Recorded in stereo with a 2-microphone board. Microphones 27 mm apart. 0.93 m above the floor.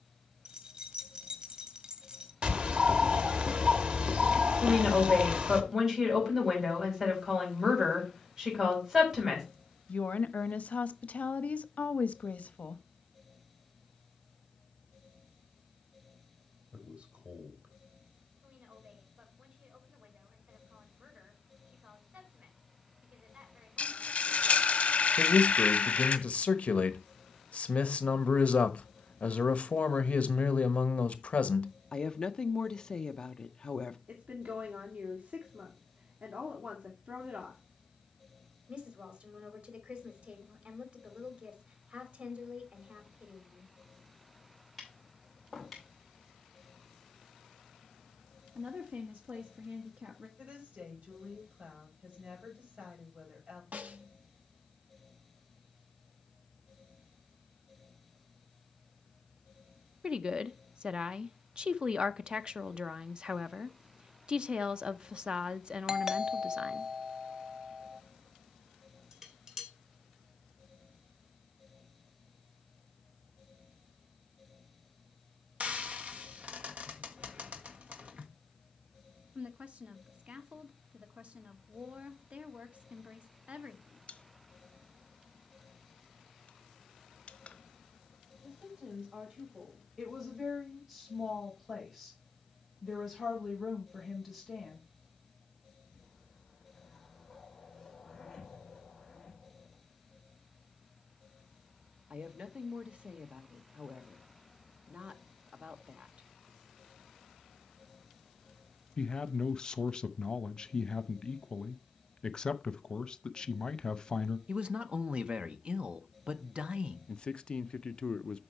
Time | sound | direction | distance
0.5 | keys jangling | 40° right (ahead or behind) | 1.4 m
2.4 | a bird | 50° right (ahead or behind) | 1.5 m
4.6 | a woman speaking | 25° right (ahead or behind) | 5 m
9.9 | a woman speaking | 75° left (ahead or behind) | 0.8 m
16.7 | a man speaking | 60° right (ahead or behind) | 3 m
18.4 | a woman speaking | 75° right (ahead or behind) | 6.5 m
23.8 | frying | 55° left (ahead or behind) | 0.9 m
25.2 | a man speaking | 60° left (ahead or behind) | 1.1 m
31.9 | a woman speaking | 30° left (ahead or behind) | 0.6 m
34.1 | a woman speaking | 70° right (ahead or behind) | 2.0 m
38.7 | a woman speaking | 60° right (ahead or behind) | 3 m
44.8 | tapping | 5° right (ahead or behind) | 5.5 m
48.5 | a woman speaking | 80° right | 1.4 m
50.4 | a woman speaking | 65° right (ahead or behind) | 6 m
53.7 | a snare drum | 70° right (ahead or behind) | 0.8 m
60.0 | a woman speaking | 35° right (ahead or behind) | 0.6 m
65.9 | a doorbell | 20° right (ahead or behind) | 0.6 m
69.1 | dishes clattering | 25° right (ahead or behind) | 2 m
75.6 | frying | 55° right (ahead or behind) | 1.6 m
79.3 | a woman speaking | 55° right (ahead or behind) | 1.2 m
84.1 | a pop | 50° left (ahead or behind) | 0.9 m
88.4 | a woman speaking | 45° right (ahead or behind) | 5 m
90.0 | a woman speaking | 10° right (ahead or behind) | 5 m
95.9 | a whoosh | centre (ahead or behind) | 5 m
102.1 | a woman speaking | 50° right (ahead or behind) | 1.2 m
109.0 | a man speaking | 35° left (ahead or behind) | 0.7 m
114.5 | a man speaking | 45° right (ahead or behind) | 0.9 m
117.1 | a man speaking | 40° left (ahead or behind) | 0.5 m